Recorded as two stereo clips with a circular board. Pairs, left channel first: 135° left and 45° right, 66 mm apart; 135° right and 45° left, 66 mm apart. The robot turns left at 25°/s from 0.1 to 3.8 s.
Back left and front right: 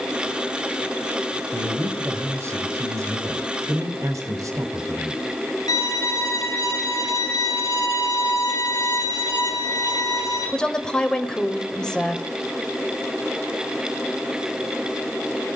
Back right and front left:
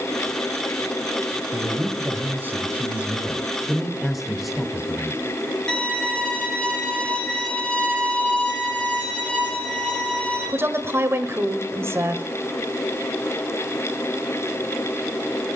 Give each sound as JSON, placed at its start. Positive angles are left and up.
{"t": 1.5, "sound": "a man speaking", "azimuth_deg": 15, "distance_m": 1.8}
{"t": 5.7, "sound": "a violin", "azimuth_deg": 150, "distance_m": 3.5}
{"t": 10.5, "sound": "a woman speaking", "azimuth_deg": 60, "distance_m": 1.2}